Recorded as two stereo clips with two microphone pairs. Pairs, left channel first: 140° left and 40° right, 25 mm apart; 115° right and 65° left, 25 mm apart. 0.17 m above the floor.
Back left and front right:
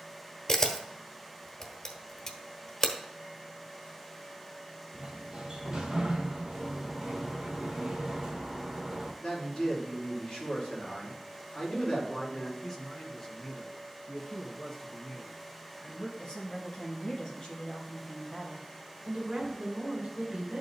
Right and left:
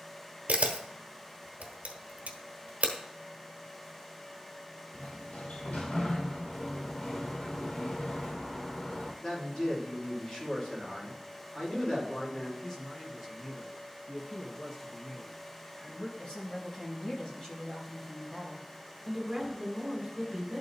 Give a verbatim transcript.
That he did, you may be sure, said I. I knew that blind man. His mind was immune. The appeal was to be made. I hope if some brother can hear doesn't shoot it off anything better. And to grant the Lord would be good.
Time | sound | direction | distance
0.5 | a camera shutter | 80° left | 1.3 m
4.9 | a sliding door | 100° right | 1.3 m
9.2 | a man speaking | 170° right | 3.5 m
12.6 | a man speaking | 170° right | 1.6 m
16.2 | a woman speaking | 165° right | 2.5 m
19.1 | a woman speaking | 45° right | 1.7 m